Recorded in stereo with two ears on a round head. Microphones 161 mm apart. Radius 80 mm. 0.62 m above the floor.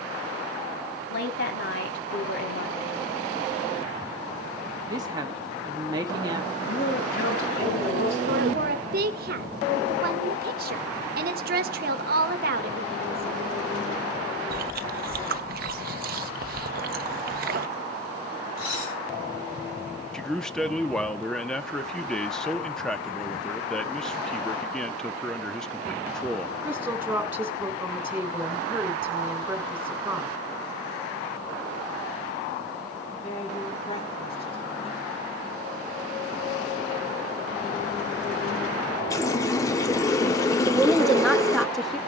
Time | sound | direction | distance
1.1 | a woman speaking | 60° left (ahead or behind) | 3.5 m
4.9 | a woman speaking | 20° right (ahead or behind) | 1.1 m
6.7 | a man speaking | 55° left (ahead or behind) | 9.5 m
8.3 | a woman speaking | 55° right (ahead or behind) | 1.3 m
14.5 | chewing | 55° right (ahead or behind) | 0.8 m
18.6 | dishes clattering | 85° left | 5 m
20.1 | a man speaking | 5° left (ahead or behind) | 0.9 m
26.6 | a woman speaking | 10° right (ahead or behind) | 3 m
33.2 | a woman speaking | 35° left (ahead or behind) | 3.5 m
39.1 | a running tap | 20° left (ahead or behind) | 0.9 m
40.7 | a woman speaking | centre (ahead or behind) | 1.0 m